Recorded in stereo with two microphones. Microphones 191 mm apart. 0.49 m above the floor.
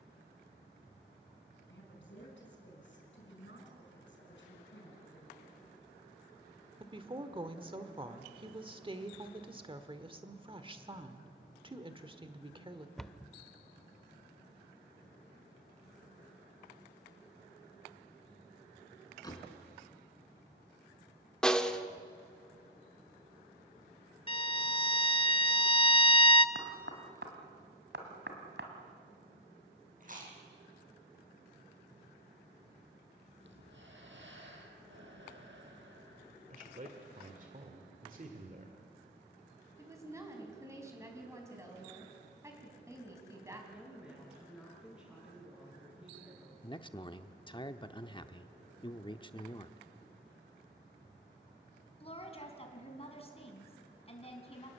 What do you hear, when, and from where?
1.7 s a woman speaking: 80° left, 5.5 m
6.8 s a woman speaking: 25° right (ahead or behind), 1.5 m
13.0 s a cupboard door: 5° left (ahead or behind), 0.7 m
19.2 s a door slam: 20° left (ahead or behind), 3 m
21.4 s a snare drum: 5° left (ahead or behind), 1.1 m
24.3 s a violin: 25° left (ahead or behind), 0.6 m
26.6 s knocking: 65° right (ahead or behind), 2.5 m
30.0 s chewing: 45° right (ahead or behind), 3.5 m
33.4 s breathing: 75° right (ahead or behind), 3.5 m
36.5 s a man speaking: 45° right (ahead or behind), 2.0 m
39.8 s a woman speaking: 15° right (ahead or behind), 4.5 m
43.7 s a woman speaking: 5° right (ahead or behind), 8.5 m
46.6 s a man speaking: 25° left (ahead or behind), 0.9 m
52.0 s a woman speaking: 30° left (ahead or behind), 3.5 m